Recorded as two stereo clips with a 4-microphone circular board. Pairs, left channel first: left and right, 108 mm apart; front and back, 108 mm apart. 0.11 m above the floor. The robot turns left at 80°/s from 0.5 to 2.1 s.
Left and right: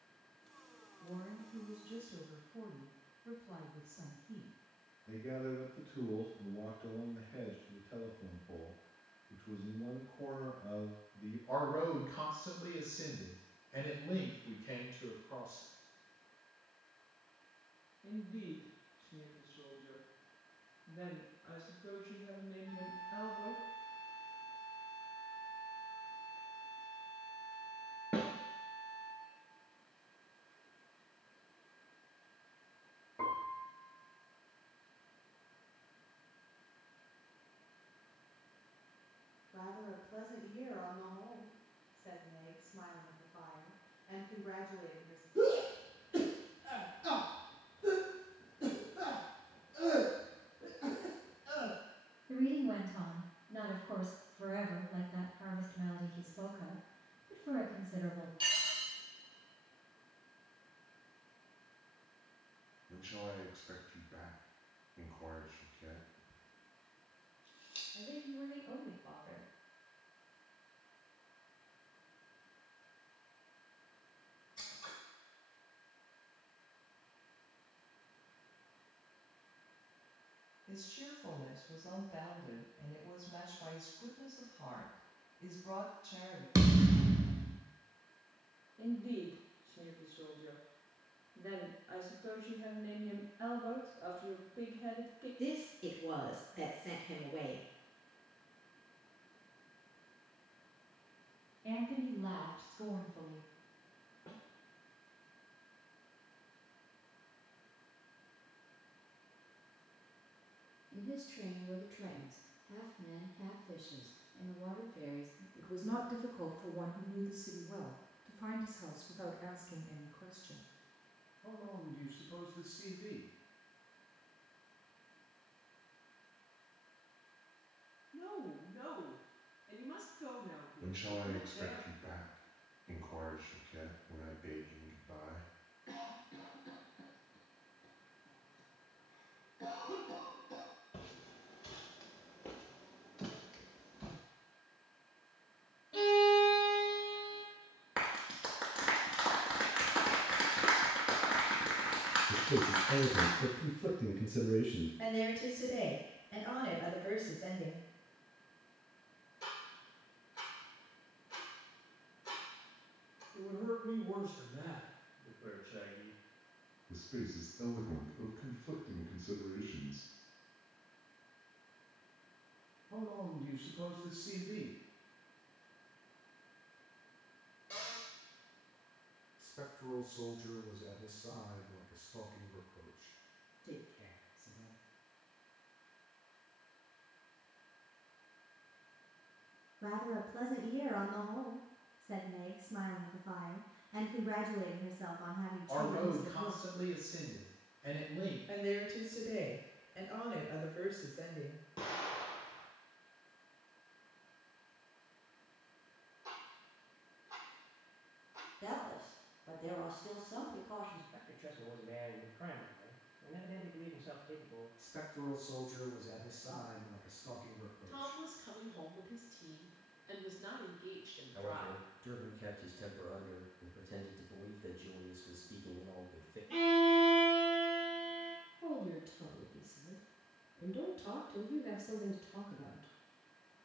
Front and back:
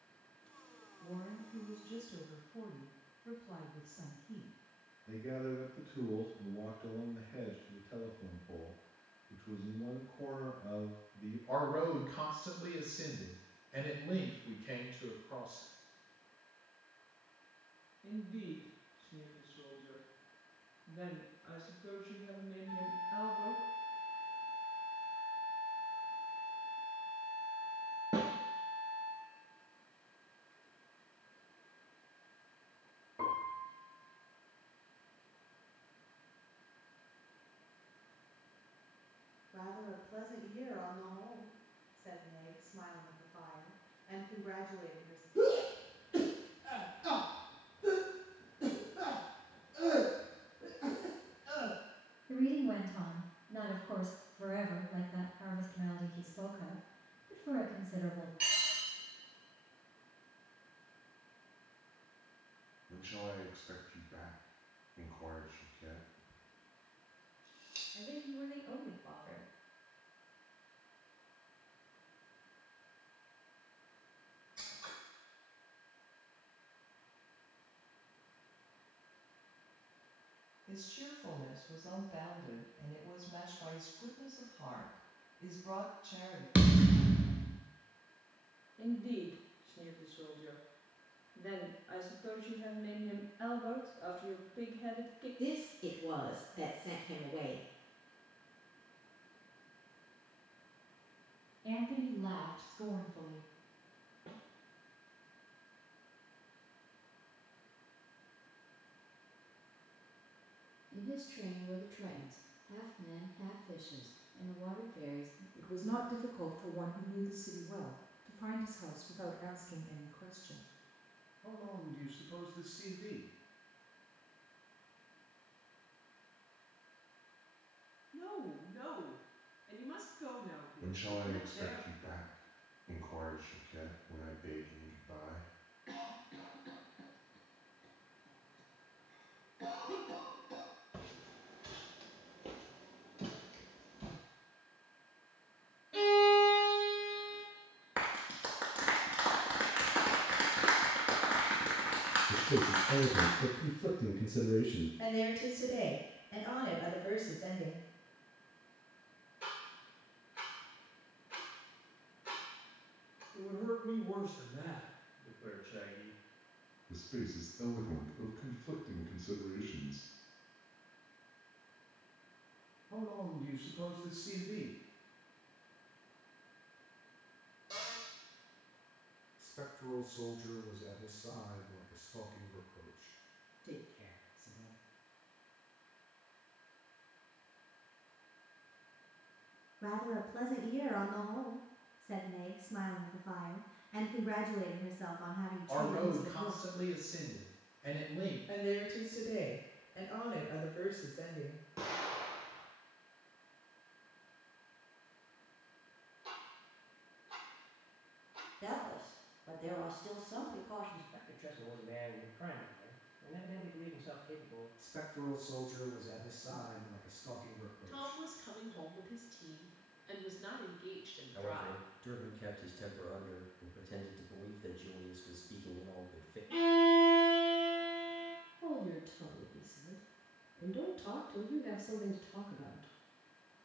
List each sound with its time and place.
1.0 s a woman speaking: 30° left, 1.3 m; by 4.6 s 55° right, 1.3 m
5.1 s a man speaking: 140° left, 1.6 m
11.5 s a man speaking: 115° left, 1.4 m
18.0 s a woman speaking: 105° left, 1.8 m
22.7 s a flute: 70° left, 1.0 m
28.1 s a snare drum: 160° left, 0.8 m
33.2 s a piano: 135° left, 0.7 m
39.5 s a woman speaking: 110° left, 1.3 m
45.4 s a shout: 125° right, 1.7 m
52.3 s a woman speaking: 130° right, 1.3 m
58.4 s dishes clattering: 105° right, 1.5 m
62.9 s a man speaking: 170° right, 1.1 m
66.3 s a dropped coin: 115° left, 0.8 m
67.9 s a woman speaking: 110° right, 1.6 m
74.6 s scissors: 135° left, 1.3 m
80.7 s a woman speaking: 140° left, 2.0 m
86.5 s a thud: 115° right, 0.5 m
88.8 s a woman speaking: 110° right, 1.2 m
95.4 s a woman speaking: 175° right, 1.8 m
101.6 s a woman speaking: 155° right, 1.9 m
104.3 s a snare drum: 150° left, 1.5 m
110.9 s a woman speaking: straight behind, 1.4 m
115.5 s a woman speaking: 160° right, 1.2 m
121.4 s a man speaking: 95° left, 1.2 m
128.1 s a woman speaking: 85° left, 1.4 m
130.8 s a man speaking: 170° right, 1.7 m
135.9 s a cough: 100° left, 1.4 m
140.9 s footsteps: 100° left, 0.8 m; by 144.2 s 170° right, 1.6 m
145.9 s a violin: 95° left, 1.0 m
148.0 s a clap: 150° right, 0.8 m
152.3 s a man speaking: straight ahead, 1.4 m
155.0 s a woman speaking: 25° left, 1.3 m
159.4 s ticking: 110° left, 1.0 m
163.3 s a man speaking: 125° right, 1.7 m
166.9 s a man speaking: 90° right, 1.5 m
172.9 s a man speaking: 115° right, 1.5 m
177.7 s a cupboard door: 160° left, 1.9 m
179.4 s a man speaking: 55° left, 1.1 m
183.6 s a man speaking: 120° left, 2.0 m
189.8 s a woman speaking: 80° right, 1.6 m
195.7 s a man speaking: 105° right, 1.8 m
198.5 s a woman speaking: straight ahead, 1.1 m
201.8 s an explosion: 125° left, 1.0 m
206.2 s ticking: 150° right, 0.7 m
208.6 s a woman speaking: 100° left, 1.3 m
211.1 s a man speaking: 140° right, 1.6 m
214.8 s a man speaking: 175° left, 1.7 m
217.9 s a woman speaking: 95° right, 1.2 m
221.3 s a man speaking: 75° right, 1.2 m
226.5 s a violin: 175° left, 1.3 m
228.6 s a woman speaking: 70° left, 1.4 m